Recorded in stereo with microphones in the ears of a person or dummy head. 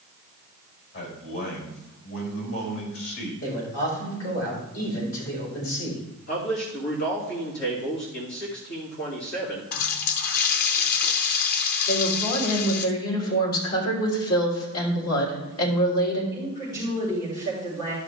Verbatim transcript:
At length, when the moaning They would ceased, often go out even to the open sea. Published the Rudolphine Tables in sixteen twenty-seven. They were brought in with their uniforms covered with filth and blood and were laid in incredulity infected land.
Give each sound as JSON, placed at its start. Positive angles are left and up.
{"t": 0.9, "sound": "a man speaking", "side_deg": 85, "distance_m": 5.5}
{"t": 3.4, "sound": "a man speaking", "side_deg": 70, "distance_m": 5.0}
{"t": 6.3, "sound": "a man speaking", "side_deg": 60, "distance_m": 2.5}
{"t": 9.7, "sound": "a running tap", "side_deg": 55, "distance_m": 0.9}
{"t": 11.9, "sound": "a woman speaking", "side_deg": 85, "distance_m": 3.5}
{"t": 16.3, "sound": "a woman speaking", "side_deg": 25, "distance_m": 4.5}